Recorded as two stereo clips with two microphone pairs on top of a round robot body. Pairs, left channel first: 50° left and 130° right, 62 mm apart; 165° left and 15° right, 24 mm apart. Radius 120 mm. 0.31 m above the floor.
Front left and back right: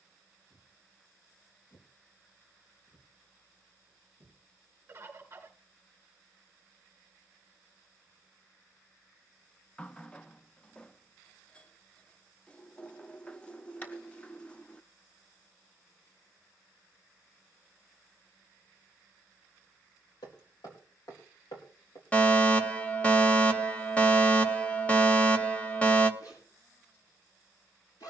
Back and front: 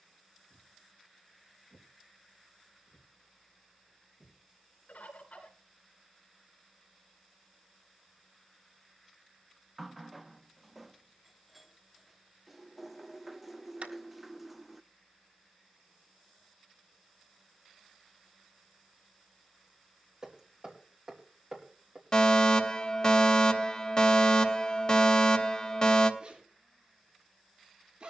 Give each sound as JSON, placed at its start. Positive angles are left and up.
{"t": 0.5, "sound": "footsteps", "azimuth_deg": 45, "distance_m": 6.5}
{"t": 4.9, "sound": "a bird", "azimuth_deg": 180, "distance_m": 2.5}
{"t": 9.8, "sound": "a running tap", "azimuth_deg": 0, "distance_m": 0.6}
{"t": 13.8, "sound": "a clap", "azimuth_deg": -10, "distance_m": 3.5}
{"t": 20.2, "sound": "hammering", "azimuth_deg": 40, "distance_m": 3.5}
{"t": 22.1, "sound": "a fire alarm", "azimuth_deg": 105, "distance_m": 2.5}
{"t": 26.2, "sound": "a zipper", "azimuth_deg": 25, "distance_m": 7.5}